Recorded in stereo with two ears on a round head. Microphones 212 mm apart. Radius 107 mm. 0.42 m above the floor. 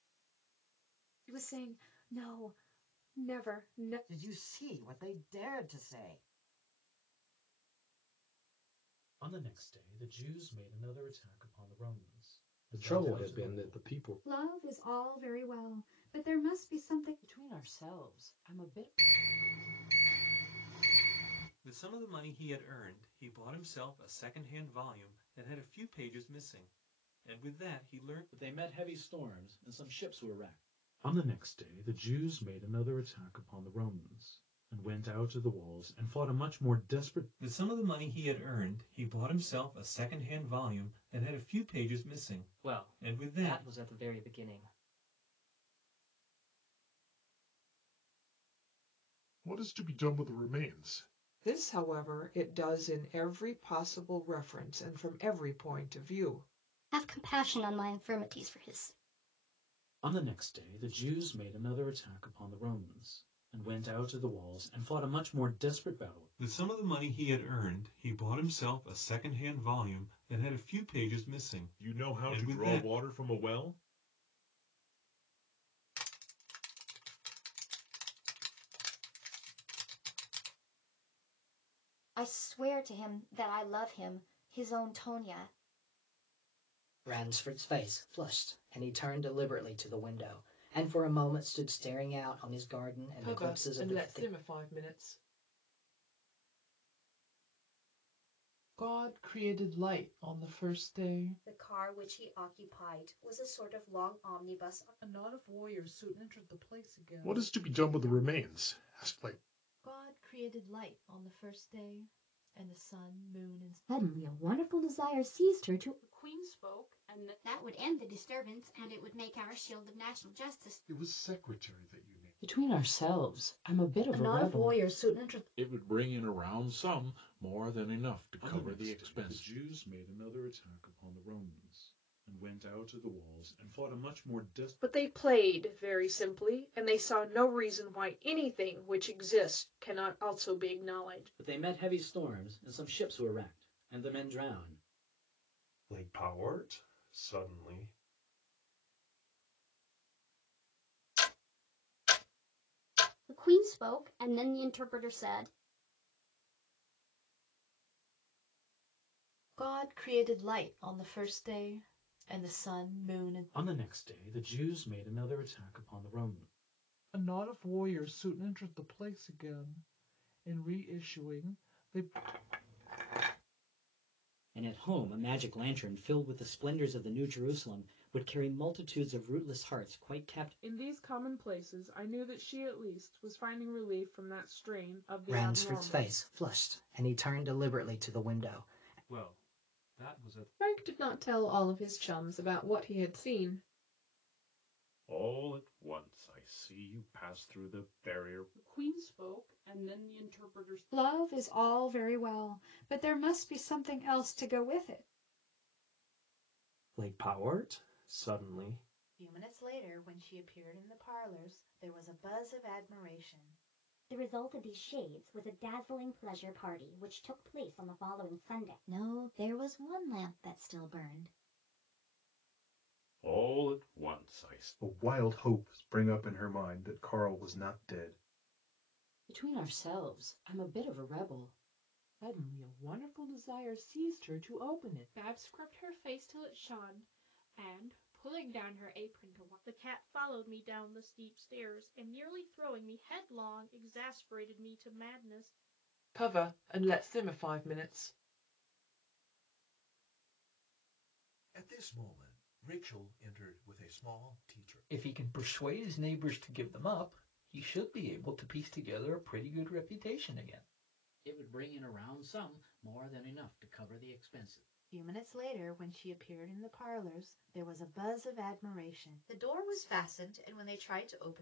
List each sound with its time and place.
1.3 s a woman speaking: 5° left (ahead or behind), 1.0 m
4.1 s a man speaking: 10° right (ahead or behind), 1.2 m
9.2 s a man speaking: 20° right (ahead or behind), 2 m
12.7 s a man speaking: 15° left (ahead or behind), 0.7 m
14.2 s a woman speaking: 45° left (ahead or behind), 2.0 m
17.2 s a woman speaking: 15° left (ahead or behind), 1.7 m
19.0 s a sliding door: 15° right (ahead or behind), 1.2 m
21.6 s a man speaking: 55° left (ahead or behind), 1.3 m
28.3 s a man speaking: 30° right (ahead or behind), 1.2 m
31.0 s a man speaking: 10° right (ahead or behind), 0.8 m
37.4 s a man speaking: 30° right (ahead or behind), 1.8 m
42.6 s a man speaking: 25° right (ahead or behind), 1.2 m
49.5 s a man speaking: 5° left (ahead or behind), 1.2 m
51.5 s a woman speaking: 25° left (ahead or behind), 1.0 m
56.9 s a woman speaking: centre (ahead or behind), 1.1 m
60.0 s a man speaking: 20° right (ahead or behind), 1.3 m
66.4 s a man speaking: 30° left (ahead or behind), 1.6 m
71.8 s a man speaking: 40° left (ahead or behind), 0.9 m
76.0 s crushing: 5° left (ahead or behind), 0.9 m
82.2 s a woman speaking: 20° left (ahead or behind), 1.4 m
87.1 s a man speaking: 20° left (ahead or behind), 1.4 m
93.2 s a woman speaking: 25° left (ahead or behind), 1.7 m
98.8 s a woman speaking: 25° right (ahead or behind), 1.4 m
101.5 s a woman speaking: 35° left (ahead or behind), 2 m
105.0 s a woman speaking: 50° right (ahead or behind), 1.5 m
107.2 s a man speaking: centre (ahead or behind), 0.8 m
109.8 s a woman speaking: centre (ahead or behind), 1.5 m
113.9 s a woman speaking: 15° right (ahead or behind), 0.8 m
116.0 s a woman speaking: 55° left (ahead or behind), 1.6 m
117.4 s a woman speaking: 35° left (ahead or behind), 2 m
120.9 s a man speaking: 35° left (ahead or behind), 2 m
122.4 s a woman speaking: 20° left (ahead or behind), 0.8 m
124.1 s a woman speaking: 15° left (ahead or behind), 1.5 m
125.6 s a man speaking: 20° right (ahead or behind), 0.9 m
128.4 s a man speaking: 40° right (ahead or behind), 0.9 m
134.8 s a woman speaking: 5° left (ahead or behind), 1.0 m
141.4 s a man speaking: 35° right (ahead or behind), 1.2 m
145.9 s a man speaking: 35° left (ahead or behind), 1.9 m
151.2 s ticking: 75° left (ahead or behind), 0.9 m
153.3 s a woman speaking: 15° right (ahead or behind), 0.9 m
159.6 s a woman speaking: 5° right (ahead or behind), 1.7 m
163.6 s a man speaking: 5° left (ahead or behind), 1.7 m
167.1 s a woman speaking: 5° left (ahead or behind), 1.0 m
172.2 s a clink: 25° right (ahead or behind), 0.7 m
174.6 s a man speaking: 30° right (ahead or behind), 0.9 m
180.6 s a woman speaking: 15° right (ahead or behind), 0.7 m
185.3 s a man speaking: 10° right (ahead or behind), 0.8 m
189.1 s a man speaking: 45° left (ahead or behind), 1.9 m
190.6 s a woman speaking: 30° left (ahead or behind), 0.9 m
195.1 s a man speaking: 10° left (ahead or behind), 1.3 m
198.6 s a woman speaking: 25° right (ahead or behind), 2 m
200.9 s a woman speaking: 25° left (ahead or behind), 0.8 m
207.0 s a man speaking: 20° right (ahead or behind), 0.8 m
209.2 s a woman speaking: 25° left (ahead or behind), 2 m
214.1 s a woman speaking: 25° left (ahead or behind), 1.0 m
218.9 s a woman speaking: 20° right (ahead or behind), 1.1 m
223.2 s a man speaking: 55° left (ahead or behind), 1.3 m
224.8 s a man speaking: 10° left (ahead or behind), 1.6 m
229.3 s a woman speaking: 20° right (ahead or behind), 1.4 m
232.2 s a woman speaking: 10° right (ahead or behind), 1.1 m
235.2 s a woman speaking: 30° right (ahead or behind), 1.3 m
239.7 s a woman speaking: 35° right (ahead or behind), 1.0 m
246.2 s a woman speaking: 5° left (ahead or behind), 1.1 m
251.5 s a man speaking: 40° left (ahead or behind), 2 m
254.9 s a man speaking: 30° left (ahead or behind), 2.5 m
261.2 s a man speaking: 45° left (ahead or behind), 1.5 m
264.9 s a woman speaking: centre (ahead or behind), 1.4 m
269.3 s a woman speaking: 50° left (ahead or behind), 1.7 m